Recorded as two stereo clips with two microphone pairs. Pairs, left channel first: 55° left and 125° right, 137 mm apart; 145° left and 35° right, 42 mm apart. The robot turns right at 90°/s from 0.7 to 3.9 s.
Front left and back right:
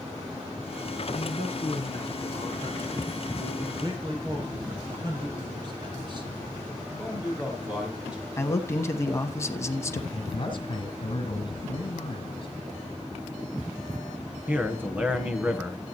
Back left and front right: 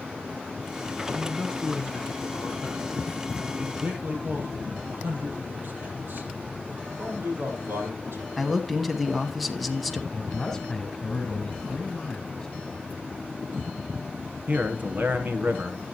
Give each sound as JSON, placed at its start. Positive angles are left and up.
{"t": 1.1, "sound": "a man speaking", "azimuth_deg": 40, "distance_m": 4.5}
{"t": 6.9, "sound": "a man speaking", "azimuth_deg": -45, "distance_m": 5.0}
{"t": 8.4, "sound": "a man speaking", "azimuth_deg": 60, "distance_m": 1.0}
{"t": 10.1, "sound": "a man speaking", "azimuth_deg": 75, "distance_m": 2.0}
{"t": 14.5, "sound": "a man speaking", "azimuth_deg": -55, "distance_m": 1.5}